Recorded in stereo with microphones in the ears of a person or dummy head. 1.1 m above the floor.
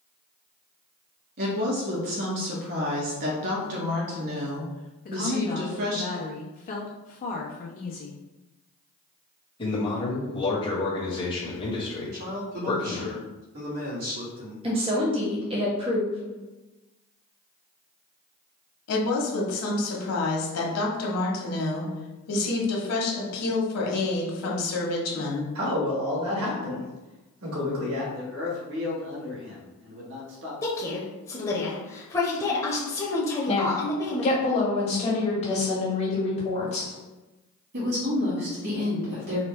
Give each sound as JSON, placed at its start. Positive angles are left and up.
{"t": 1.4, "sound": "a woman speaking", "side_deg": -50, "distance_m": 1.8}
{"t": 5.0, "sound": "a woman speaking", "side_deg": 40, "distance_m": 1.0}
{"t": 9.6, "sound": "a man speaking", "side_deg": 15, "distance_m": 1.4}
{"t": 12.0, "sound": "a man speaking", "side_deg": -75, "distance_m": 2.0}
{"t": 14.6, "sound": "a woman speaking", "side_deg": -35, "distance_m": 0.6}
{"t": 18.9, "sound": "a woman speaking", "side_deg": 85, "distance_m": 1.3}
{"t": 25.6, "sound": "a man speaking", "side_deg": -70, "distance_m": 1.9}
{"t": 28.1, "sound": "a man speaking", "side_deg": -55, "distance_m": 1.0}
{"t": 30.6, "sound": "a woman speaking", "side_deg": 20, "distance_m": 0.8}
{"t": 33.5, "sound": "a woman speaking", "side_deg": 30, "distance_m": 1.7}
{"t": 37.7, "sound": "a woman speaking", "side_deg": -70, "distance_m": 1.8}